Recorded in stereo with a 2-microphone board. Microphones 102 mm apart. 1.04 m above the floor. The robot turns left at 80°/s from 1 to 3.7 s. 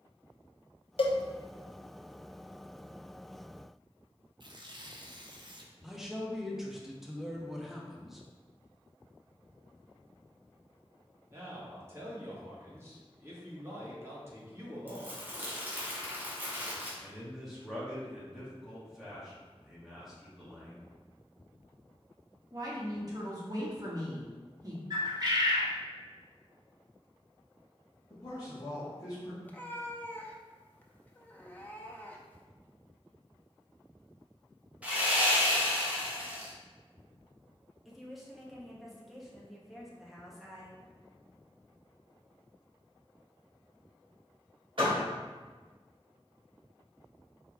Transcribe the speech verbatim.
I shall be interested to learn what happens. Now, tell your Hawkins, if you like, I'll take you along. And in this rugged and difficult fashion, they mastered the language. Why didn't you turtles wait for me? He... The Parzival is... If you wish to make any investigation of the affairs of the house, I...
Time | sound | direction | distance
1.0 | a cowbell | 60° left (ahead or behind) | 0.5 m
4.4 | tearing paper | 45° right (ahead or behind) | 0.6 m
5.8 | a man speaking | 5° right (ahead or behind) | 0.8 m
11.3 | a man speaking | 25° right (ahead or behind) | 1.4 m
14.9 | crumpling | 20° right (ahead or behind) | 1.7 m
17.0 | a man speaking | centre (ahead or behind) | 2.0 m
22.5 | a woman speaking | 35° right (ahead or behind) | 1.3 m
24.9 | a bird | 40° right (ahead or behind) | 1.0 m
28.1 | a man speaking | 35° left (ahead or behind) | 1.6 m
29.4 | a cat meowing | 15° left (ahead or behind) | 0.6 m
34.8 | sawing | 15° right (ahead or behind) | 1.1 m
37.9 | a woman speaking | centre (ahead or behind) | 1.0 m
44.8 | a door slam | 55° right (ahead or behind) | 1.4 m